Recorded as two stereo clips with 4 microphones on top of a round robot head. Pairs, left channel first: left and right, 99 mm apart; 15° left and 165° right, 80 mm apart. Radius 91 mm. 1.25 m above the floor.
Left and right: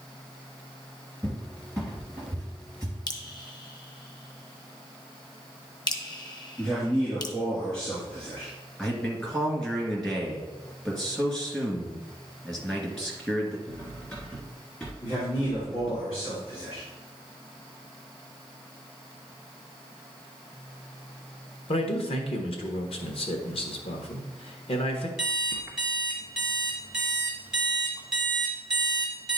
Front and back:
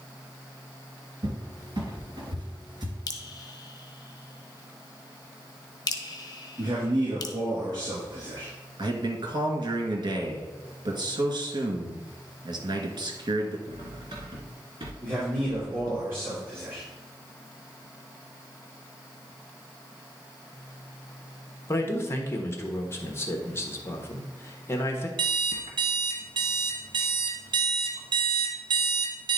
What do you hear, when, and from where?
1.2 s a cupboard door: 165° left, 2.5 m
3.1 s dripping: 45° left, 1.0 m
6.6 s a man speaking: 160° left, 3.5 m
8.8 s a man speaking: 170° left, 2 m
13.7 s cutlery clinking: 165° left, 2.5 m
15.0 s a man speaking: 135° left, 3.5 m
21.7 s a man speaking: 70° left, 1.3 m
25.2 s an alarm clock: straight behind, 1.3 m